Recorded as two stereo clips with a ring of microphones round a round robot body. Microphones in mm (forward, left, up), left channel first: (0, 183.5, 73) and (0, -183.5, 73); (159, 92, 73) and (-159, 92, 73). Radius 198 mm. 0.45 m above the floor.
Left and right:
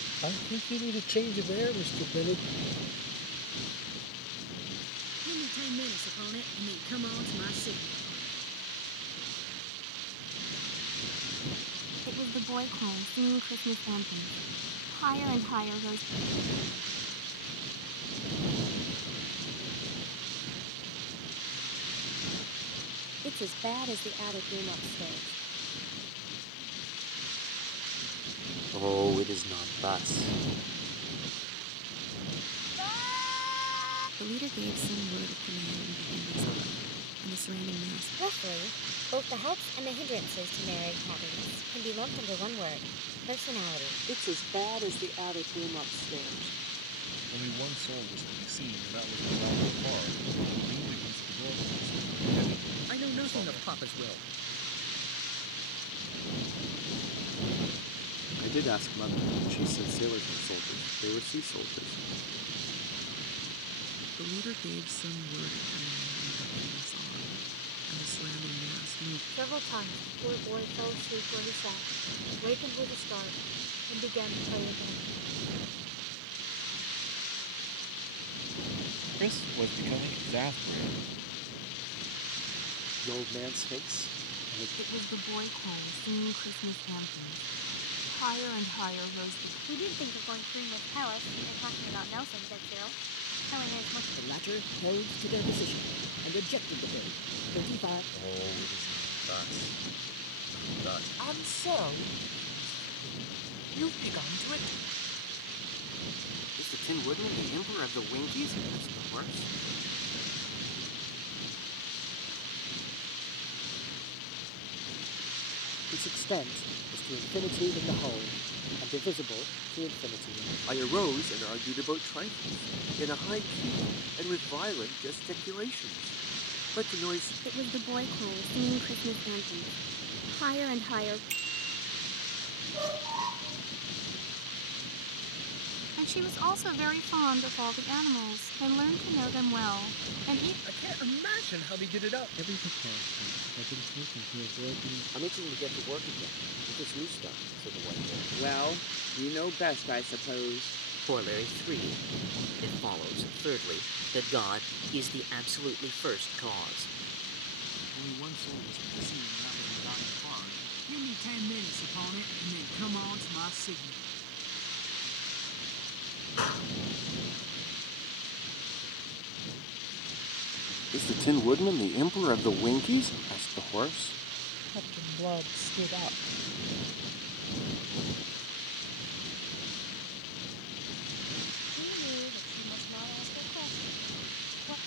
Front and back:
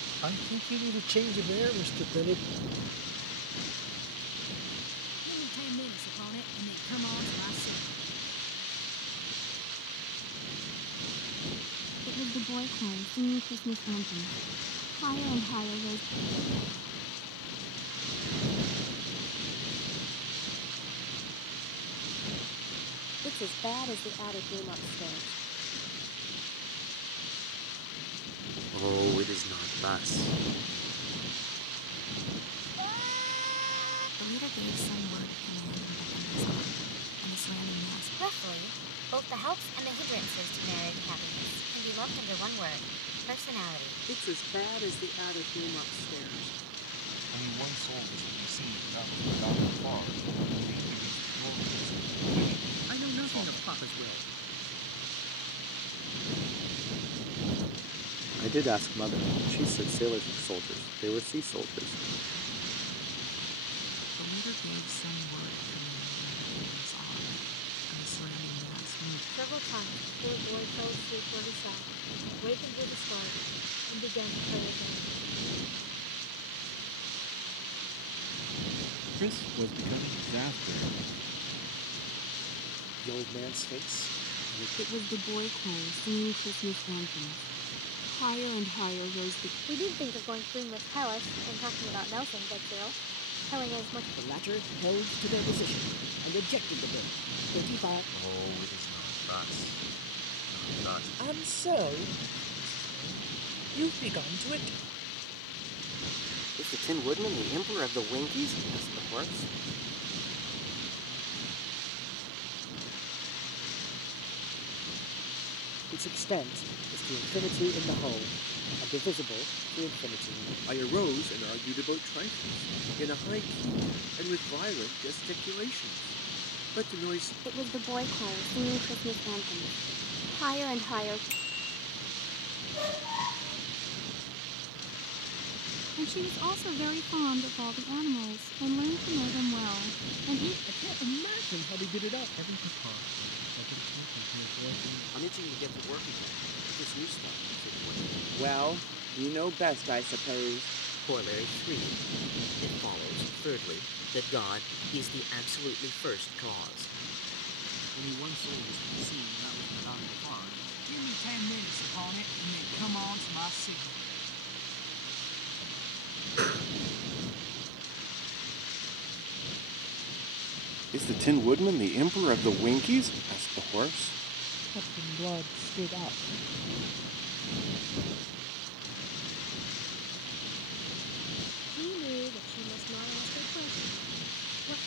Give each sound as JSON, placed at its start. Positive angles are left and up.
{"t": 0.2, "sound": "a man speaking", "azimuth_deg": 160}
{"t": 5.2, "sound": "a woman speaking", "azimuth_deg": -30}
{"t": 12.1, "sound": "a woman speaking", "azimuth_deg": -75}
{"t": 23.2, "sound": "a woman speaking", "azimuth_deg": -50}
{"t": 28.7, "sound": "a man speaking", "azimuth_deg": -160}
{"t": 32.8, "sound": "a shout", "azimuth_deg": 115}
{"t": 34.2, "sound": "a woman speaking", "azimuth_deg": -20}
{"t": 38.2, "sound": "a woman speaking", "azimuth_deg": -160}
{"t": 44.1, "sound": "a woman speaking", "azimuth_deg": -25}
{"t": 47.3, "sound": "a man speaking", "azimuth_deg": -150}
{"t": 52.9, "sound": "a man speaking", "azimuth_deg": -125}
{"t": 58.4, "sound": "a man speaking", "azimuth_deg": 100}
{"t": 64.2, "sound": "a woman speaking", "azimuth_deg": -30}
{"t": 69.3, "sound": "a woman speaking", "azimuth_deg": -45}
{"t": 79.2, "sound": "a man speaking", "azimuth_deg": -125}
{"t": 83.0, "sound": "a man speaking", "azimuth_deg": -5}
{"t": 84.8, "sound": "a woman speaking", "azimuth_deg": 70}
{"t": 89.7, "sound": "a woman speaking", "azimuth_deg": 105}
{"t": 94.2, "sound": "a man speaking", "azimuth_deg": 35}
{"t": 98.1, "sound": "a man speaking", "azimuth_deg": 30}
{"t": 101.2, "sound": "a woman speaking", "azimuth_deg": 115}
{"t": 106.6, "sound": "a man speaking", "azimuth_deg": 105}
{"t": 115.9, "sound": "a man speaking", "azimuth_deg": 35}
{"t": 120.7, "sound": "a man speaking", "azimuth_deg": 10}
{"t": 127.5, "sound": "a woman speaking", "azimuth_deg": -85}
{"t": 131.3, "sound": "a bicycle bell", "azimuth_deg": -15}
{"t": 132.7, "sound": "a squeak", "azimuth_deg": -10}
{"t": 136.0, "sound": "a woman speaking", "azimuth_deg": -105}
{"t": 140.7, "sound": "a man speaking", "azimuth_deg": -75}
{"t": 142.4, "sound": "a man speaking", "azimuth_deg": -155}
{"t": 145.1, "sound": "a man speaking", "azimuth_deg": -15}
{"t": 148.4, "sound": "a woman speaking", "azimuth_deg": 135}
{"t": 151.1, "sound": "a man speaking", "azimuth_deg": -45}
{"t": 157.9, "sound": "a man speaking", "azimuth_deg": 140}
{"t": 160.9, "sound": "a woman speaking", "azimuth_deg": -35}
{"t": 166.4, "sound": "a gunshot", "azimuth_deg": 120}
{"t": 170.9, "sound": "a man speaking", "azimuth_deg": 150}
{"t": 174.7, "sound": "a woman speaking", "azimuth_deg": -90}
{"t": 181.7, "sound": "a woman speaking", "azimuth_deg": 50}